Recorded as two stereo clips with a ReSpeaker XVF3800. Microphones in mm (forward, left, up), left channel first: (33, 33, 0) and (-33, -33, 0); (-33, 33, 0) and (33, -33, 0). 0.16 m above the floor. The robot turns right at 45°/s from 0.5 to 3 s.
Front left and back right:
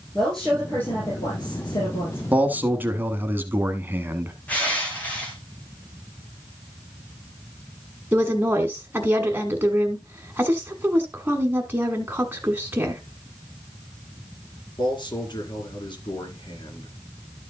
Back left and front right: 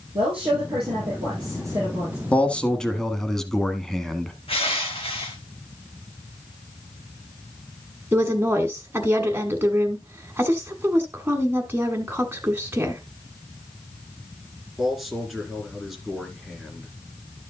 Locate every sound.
0.1 s a woman speaking: 40° right, 6 m; by 2.2 s 35° left, 6 m
2.3 s a man speaking: straight behind, 1.1 m; by 4.3 s 145° right, 1.1 m
4.5 s crushing: 120° left, 2 m
8.1 s a woman speaking: 90° right, 1.1 m
14.8 s a man speaking: 40° left, 2.5 m